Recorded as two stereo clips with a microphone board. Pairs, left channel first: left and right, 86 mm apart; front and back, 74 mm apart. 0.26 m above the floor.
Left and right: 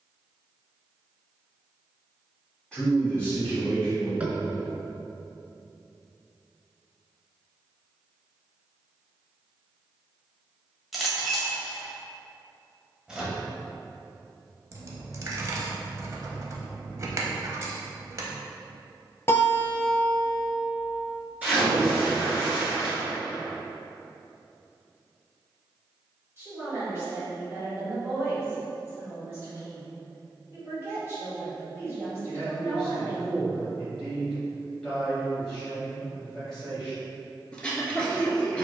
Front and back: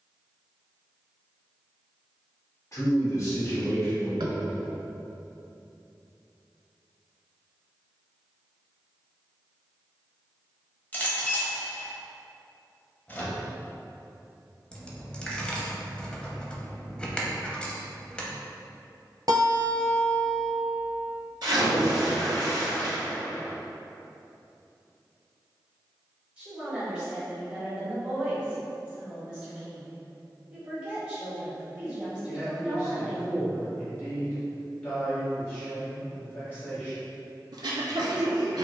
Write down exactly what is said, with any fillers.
to the situation. She won't understand me better than the boys, settled Mister King. You forget, children, these youngsters Yet don't know Lucy anything. Ford indeed died with shame and vexation.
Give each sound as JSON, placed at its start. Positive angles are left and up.
{"t": 2.7, "sound": "a man speaking", "azimuth_deg": 15, "distance_m": 1.8}
{"t": 4.2, "sound": "tapping", "azimuth_deg": -165, "distance_m": 0.5}
{"t": 10.9, "sound": "a clink", "azimuth_deg": -5, "distance_m": 0.9}
{"t": 13.1, "sound": "a microwave", "azimuth_deg": -25, "distance_m": 0.7}
{"t": 14.7, "sound": "a dropped coin", "azimuth_deg": -70, "distance_m": 0.5}
{"t": 19.3, "sound": "a guitar", "azimuth_deg": 150, "distance_m": 1.0}
{"t": 21.4, "sound": "a splash", "azimuth_deg": -160, "distance_m": 1.7}
{"t": 26.4, "sound": "a woman speaking", "azimuth_deg": -120, "distance_m": 1.7}
{"t": 32.2, "sound": "a man speaking", "azimuth_deg": 20, "distance_m": 1.4}
{"t": 37.5, "sound": "throat clearing", "azimuth_deg": 165, "distance_m": 0.6}